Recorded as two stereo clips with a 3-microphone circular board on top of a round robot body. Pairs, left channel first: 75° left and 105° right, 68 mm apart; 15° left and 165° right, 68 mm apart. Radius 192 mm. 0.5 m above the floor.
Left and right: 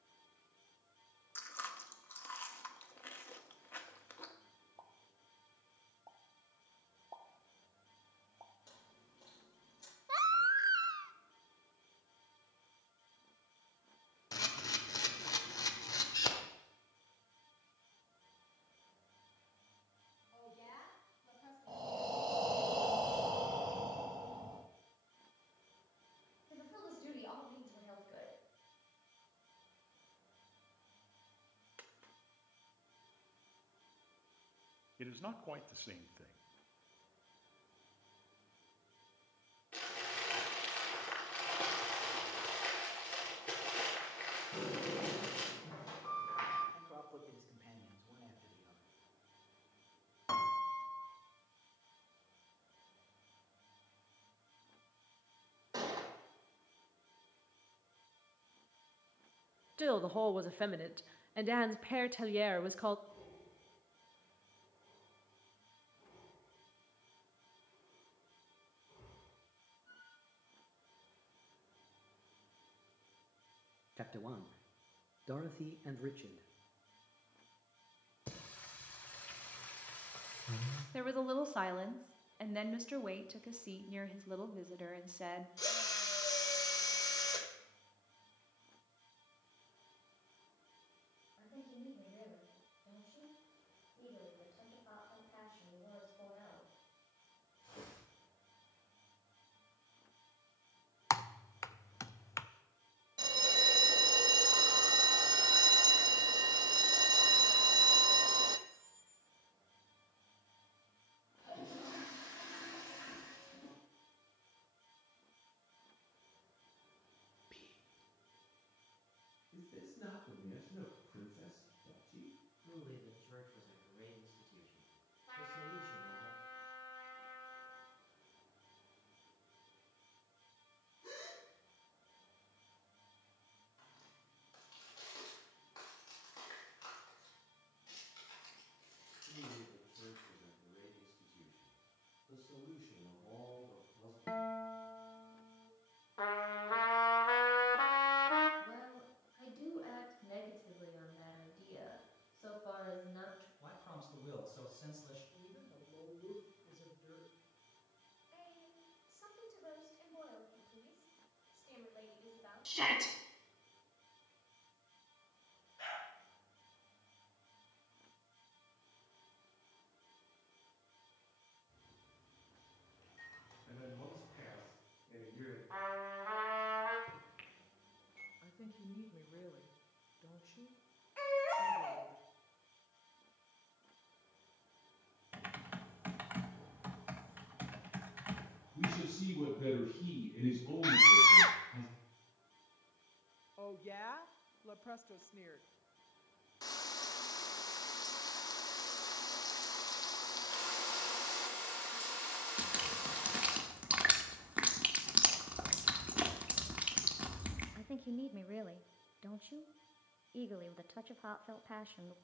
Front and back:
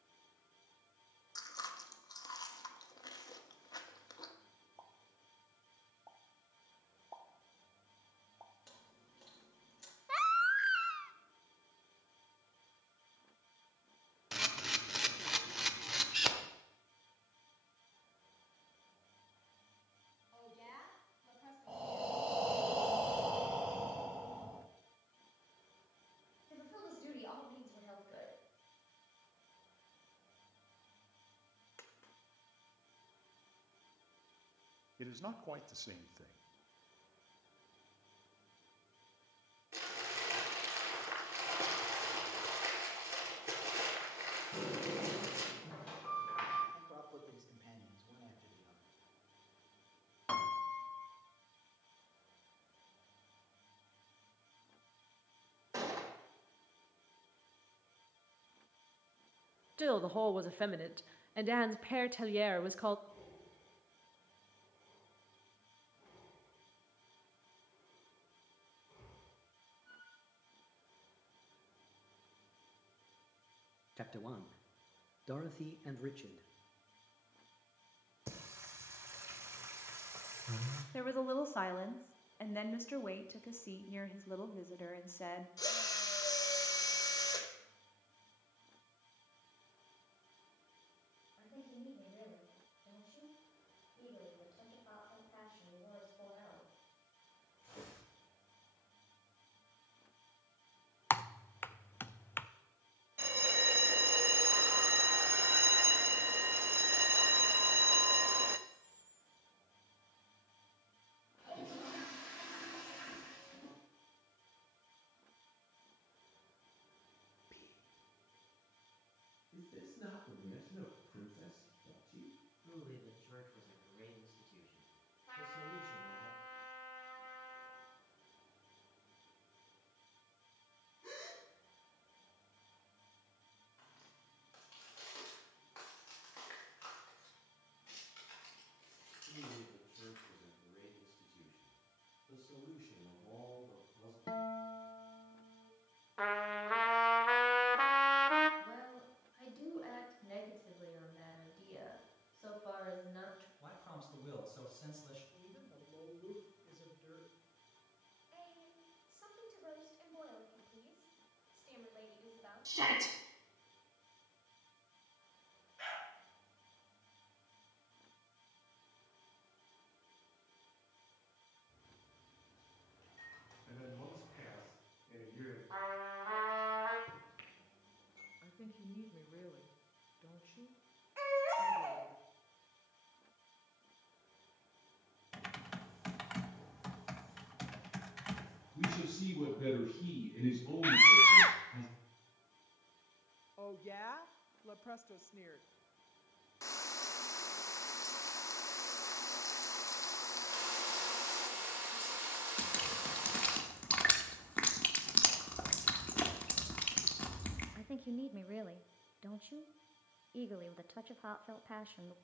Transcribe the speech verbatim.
It is not quite the same thing. Mycroft looked at his companions, one after the other. Still, the hall was effeminate, and Anne's Père Tellier was called... Chapter one. Dorothy and Richard. There was a little silence, and then Mister Waite took a seat near his little visitor and said, I think you need me, really, don't you? Eagerly, with touch of heartfelt passion, the words poured out. Is this not the mansion of Princess Dottie? Truly, the church was a great institution. The solution of all... Truly, the church was a great institution. The solution of all the puzzles... Well, I do act negatively on that idea, so far as not... Tr- Why prompts the will so senseless? Even the low roof is of dirt. A... something to roast and boil, if you please, stammered Lady Isabel. Shut! And then months passed, and a year... I think you need me, really, don't you? Eagerly. We shall see what better he, in his own person, has... Oh, yeah? Lepresto sneered. I think you need me, really, don't you? Eagerly, with a touch of heartfelt passion,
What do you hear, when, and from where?
1.4 s chewing: 20° left, 1.2 m
4.8 s a pop: 110° right, 1.2 m
8.7 s chewing: 100° left, 4 m
10.1 s a baby crying: 85° right, 0.5 m
14.3 s a camera shutter: 110° left, 1.0 m
20.3 s a woman speaking: 100° left, 5 m
21.7 s breathing: 90° right, 2.5 m
26.5 s a woman speaking: 65° left, 5 m
31.8 s a dropped coin: 40° right, 0.9 m
35.0 s a man speaking: 160° right, 1.0 m
39.7 s crumpling: 145° left, 3.5 m
44.5 s a sliding door: 90° left, 4.5 m
46.7 s a man speaking: 160° right, 2.5 m
50.3 s a piano: 80° left, 1.7 m
55.7 s a gunshot: 125° right, 2 m
59.8 s a woman speaking: 135° right, 0.7 m
63.1 s breathing: 80° left, 5 m
69.8 s a flute: 75° left, 7.5 m
74.0 s a man speaking: 65° right, 0.9 m
78.3 s singing: 145° left, 1.0 m
80.9 s a woman speaking: 35° right, 1.2 m
85.6 s a drill: 45° left, 1.4 m
91.4 s a woman speaking: 45° left, 4 m
97.6 s tearing paper: 75° left, 8 m
101.1 s typing on a keyboard: 60° left, 0.6 m
103.2 s a bell: 110° right, 0.6 m
108.7 s a squeak: 55° left, 4.5 m
111.4 s a toilet flushing: 75° left, 8.5 m
117.5 s whispering: straight ahead, 0.9 m
119.5 s a man speaking: 40° left, 4.5 m
122.6 s a man speaking: 85° left, 7.5 m
125.3 s a trumpet: 60° left, 6 m
131.0 s a gasp: 85° left, 8 m
133.8 s footsteps: 70° left, 5.5 m; by 140.3 s 75° left, 9 m
139.3 s a man speaking: 65° left, 8 m
144.3 s a guitar: 5° left, 0.6 m
146.2 s a trumpet: 100° left, 0.7 m
148.6 s a woman speaking: 90° left, 4.5 m
153.6 s a man speaking: 95° left, 6 m
155.3 s a woman speaking: 110° left, 4 m
158.3 s a woman speaking: 120° left, 4 m
162.7 s a shout: 175° left, 2 m
165.8 s a dog barking: 95° left, 5 m
171.7 s a microwave: 55° left, 4 m
173.7 s a man speaking: 75° left, 6 m
175.7 s a trumpet: 165° right, 3.5 m
177.1 s a microwave: straight behind, 2.5 m
178.4 s a woman speaking: 70° left, 1.7 m
181.2 s a baby crying: 140° left, 2.5 m
185.3 s typing on a keyboard: 70° right, 1.3 m
188.7 s a man speaking: 55° left, 8 m
190.8 s a scream: 70° left, 1.0 m
193.6 s a woman speaking: 40° left, 0.7 m
196.6 s frying: 55° left, 0.8 m
200.5 s frying: 135° left, 3.5 m
202.6 s dripping: 45° right, 1.5 m
207.8 s a woman speaking: 135° right, 0.7 m